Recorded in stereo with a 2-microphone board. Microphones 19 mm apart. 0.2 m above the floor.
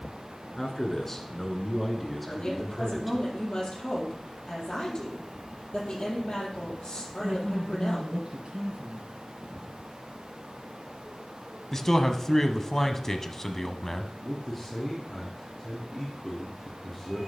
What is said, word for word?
After this, no new ideas could be imparted. In the present moment, we must hope, as I do, that the enigmatical Ernest Pimpernel. We still have three of the flying stages, said the old man. Would the same act tend equally to preserve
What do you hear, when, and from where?
0.6 s a man speaking: 25° left (ahead or behind), 2.5 m; by 3.3 s 5° left (ahead or behind), 3.5 m
2.3 s a woman speaking: 50° left (ahead or behind), 6.5 m
7.2 s a man speaking: 70° right (ahead or behind), 4.5 m
11.7 s a man speaking: 25° left (ahead or behind), 1.2 m
14.2 s a man speaking: centre (ahead or behind), 3.5 m